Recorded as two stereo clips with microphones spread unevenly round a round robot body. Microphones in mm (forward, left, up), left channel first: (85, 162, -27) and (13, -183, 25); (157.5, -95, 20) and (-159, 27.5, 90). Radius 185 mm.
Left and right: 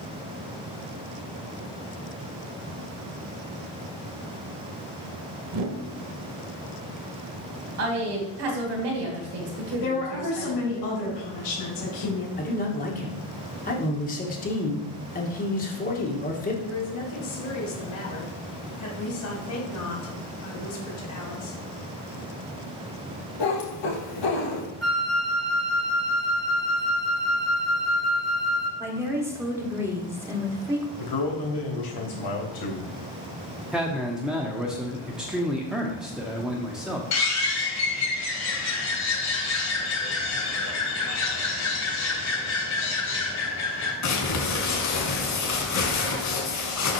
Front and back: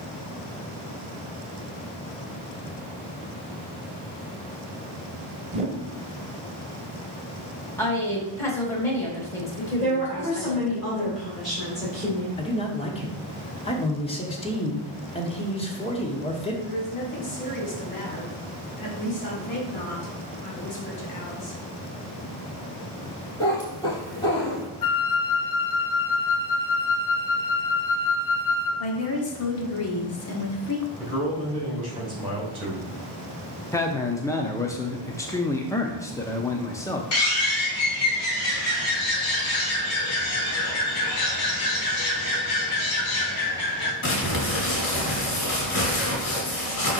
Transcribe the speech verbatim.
I pass over many other things because there were ever so many other punishments at community. I do not like him. I'm only sixteen, and he's forty or fifty. There is nothing serious the matter. At least I think not. I whispered to Alice. By very slow degrees and with frequent... The girl and the Englishman smiled too. Cabman's manner was so extremely earnest that I went myself.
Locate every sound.
5.5 s a whoosh: 130° right, 0.7 m
7.8 s a woman speaking: 100° right, 2.5 m
9.8 s a woman speaking: 65° left, 3 m
12.4 s a man speaking: 30° left, 1.5 m
16.6 s a woman speaking: 45° left, 3.5 m
23.4 s a cat meowing: 60° left, 2.5 m
24.8 s a flute: 10° right, 1.4 m
28.8 s a woman speaking: 15° right, 1.6 m
31.0 s a man speaking: 80° left, 3 m
33.7 s a man speaking: 5° left, 0.7 m
37.1 s a bird: 35° left, 2.5 m
44.0 s crumpling: 35° left, 2.5 m